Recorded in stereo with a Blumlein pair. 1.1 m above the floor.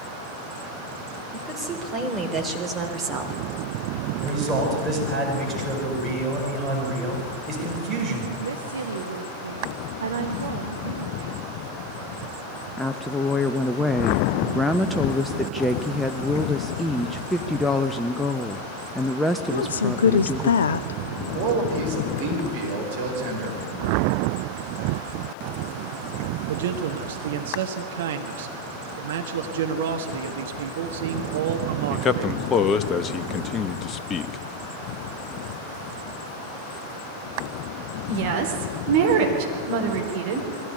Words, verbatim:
You could see plainly that she was not herself. The result of this mad mixture of the real and the unreal is confusion. After the lawyer went away, Grandma told us that Jakey had willed us each fifty dollars in gold, and the rest of his What's property so good as that? Or a piece of bean veal till tender. The gentleness, the incessant kindness, the matchless generosity of these people seemed all remarkable. He kept them closed as he continued to speak. Yes, marriage, Mother repeated.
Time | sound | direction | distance
1.3 | a woman speaking | 10° right | 4 m
4.2 | a man speaking | 20° right | 7.5 m
8.4 | a woman speaking | 70° right | 1.5 m
12.8 | a woman speaking | straight ahead | 0.8 m
19.5 | a woman speaking | 70° left | 0.5 m
21.3 | a man speaking | 50° right | 5.5 m
26.5 | a man speaking | 60° right | 1.3 m
31.9 | a man speaking | 25° left | 1.1 m
38.1 | a woman speaking | 50° right | 4 m